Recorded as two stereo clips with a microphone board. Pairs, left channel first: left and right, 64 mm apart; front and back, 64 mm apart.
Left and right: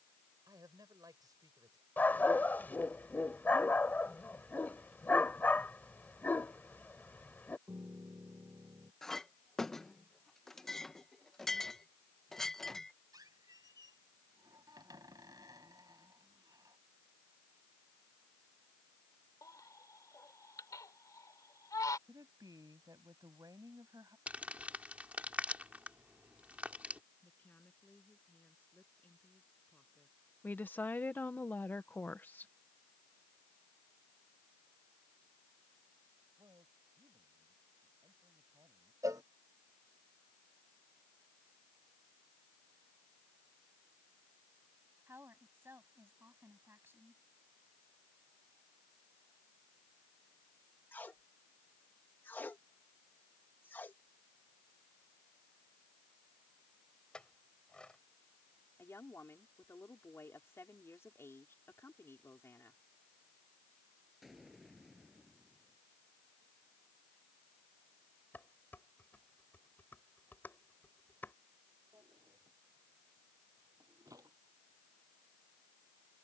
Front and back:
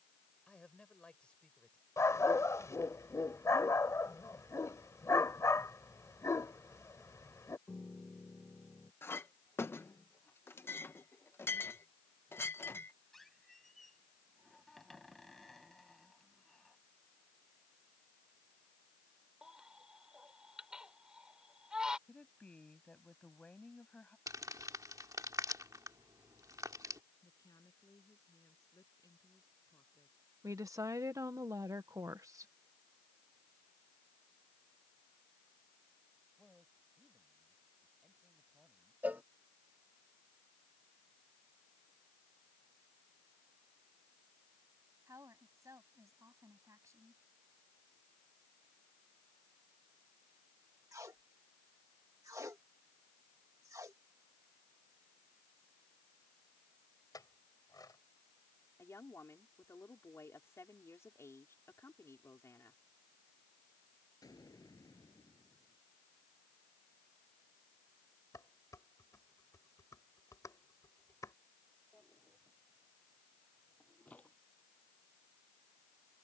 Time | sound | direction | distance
0.5 | a man speaking | 75° right | ?
2.0 | a dog barking | 30° left | ?
7.7 | a piano | 55° right | ?
9.0 | a clink | 10° left | ?
13.1 | a squeak | 85° right | ?
19.4 | a baby crying | 105° left | ?
22.1 | a woman speaking | 75° right | ?
24.3 | crumpling | 160° right | ?
27.2 | a woman speaking | 25° left | ?
30.4 | a woman speaking | 150° left | ?
36.4 | a man speaking | 95° right | ?
39.0 | a cowbell | 120° right | ?
45.1 | a woman speaking | 145° right | ?
50.9 | tape being pulled | 150° left | ?
57.1 | a clink | 15° left | ?
58.8 | a woman speaking | 40° left | ?
64.2 | an explosion | straight ahead | ?
68.3 | dishes clattering | 30° left | ?
71.9 | a drawer | 70° right | ?